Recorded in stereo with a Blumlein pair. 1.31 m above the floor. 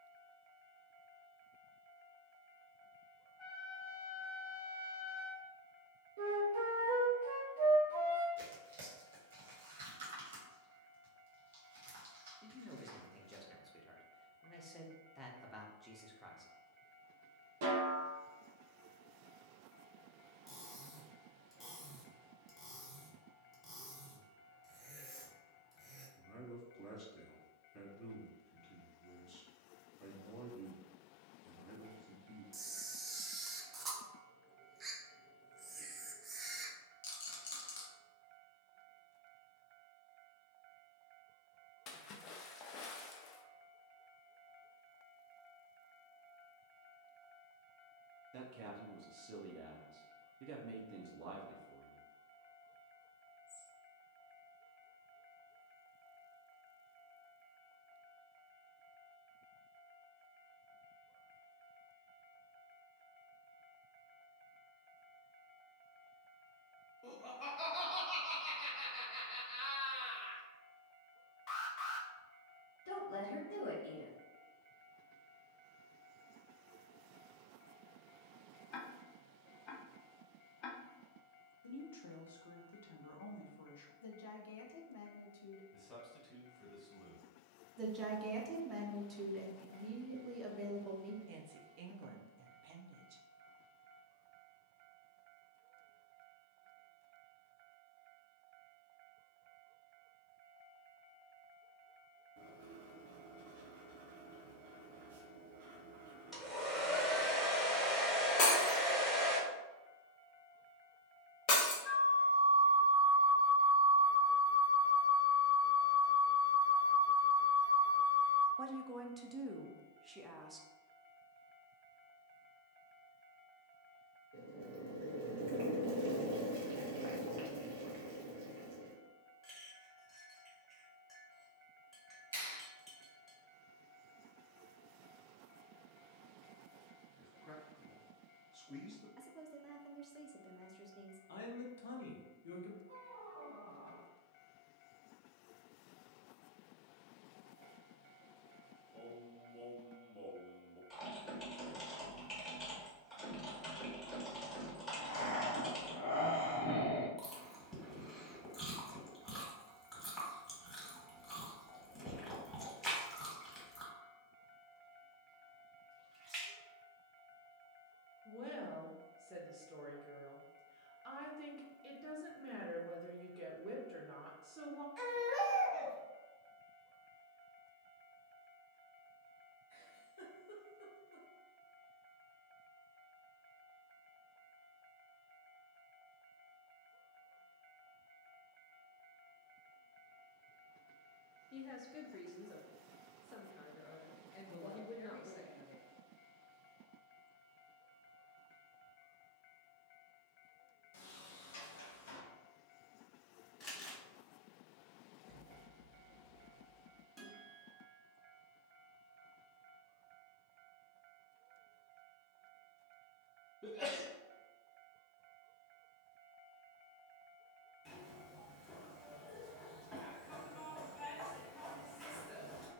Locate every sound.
3.4 s a trumpet: straight ahead, 1.1 m
6.2 s a flute: 60° right, 0.5 m
8.4 s tearing paper: 65° right, 1.0 m
12.4 s a man speaking: straight ahead, 0.8 m
17.6 s a snare drum: 55° right, 0.8 m
20.5 s cutlery clinking: 10° left, 1.1 m
26.2 s a man speaking: 25° left, 1.2 m
32.5 s a camera shutter: 20° right, 0.5 m
37.0 s a rattle: 60° left, 0.6 m
41.9 s a splash: 35° left, 0.5 m
48.3 s a man speaking: 45° right, 0.5 m
53.5 s a bird: 45° left, 0.8 m
67.0 s laughter: 15° left, 1.0 m
71.5 s an alarm: 35° left, 0.6 m
72.8 s a woman speaking: 65° left, 0.7 m
78.7 s ticking: 35° left, 0.5 m
81.6 s a woman speaking: 65° left, 0.6 m
84.0 s a woman speaking: 60° left, 0.5 m
85.7 s a man speaking: straight ahead, 1.3 m
87.8 s a woman speaking: 25° right, 0.6 m
91.3 s a woman speaking: 50° right, 0.5 m
102.4 s writing: 55° right, 0.6 m
106.3 s a hair dryer: 5° left, 1.2 m
108.4 s breaking glass: 40° left, 1.1 m
111.8 s a flute: 40° left, 0.5 m
118.6 s a woman speaking: 10° right, 0.6 m
124.3 s boiling: 55° right, 0.7 m
129.4 s a clink: 10° left, 1.2 m
132.3 s a clap: 70° right, 1.0 m
137.2 s a man speaking: 15° right, 1.1 m
139.2 s a woman speaking: 10° right, 0.6 m
141.3 s a man speaking: 65° left, 0.6 m
142.8 s a squeak: 65° right, 1.1 m
148.9 s singing: 15° left, 1.2 m
150.9 s typing on a keyboard: 10° left, 1.2 m
155.0 s breathing: 65° left, 0.9 m
157.2 s chewing: 5° left, 1.3 m
162.8 s a splash: 5° right, 1.2 m
168.2 s a woman speaking: 20° right, 0.8 m
175.0 s a baby crying: 10° right, 1.1 m
179.7 s a giggle: 65° left, 1.0 m
191.5 s a woman speaking: 30° left, 0.6 m
194.3 s a woman speaking: 55° left, 0.6 m
200.9 s a sliding door: 60° left, 0.6 m
203.6 s crumpling: 25° left, 1.2 m
205.3 s an explosion: 25° right, 0.9 m
207.2 s a guitar: 10° right, 1.1 m
213.6 s a sneeze: 5° left, 0.8 m
217.8 s a zipper: straight ahead, 1.2 m